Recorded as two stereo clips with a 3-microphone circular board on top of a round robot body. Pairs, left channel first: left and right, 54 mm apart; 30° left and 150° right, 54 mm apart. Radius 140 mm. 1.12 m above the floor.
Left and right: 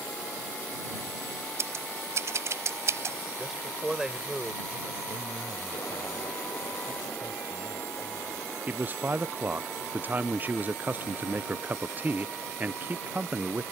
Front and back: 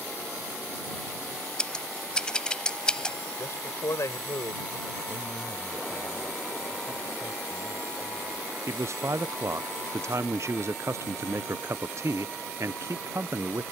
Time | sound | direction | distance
1.6 | scissors | 45° right | ?
3.4 | a man speaking | 10° right | ?
5.1 | a man speaking | 110° right | ?
8.7 | a man speaking | 140° right | ?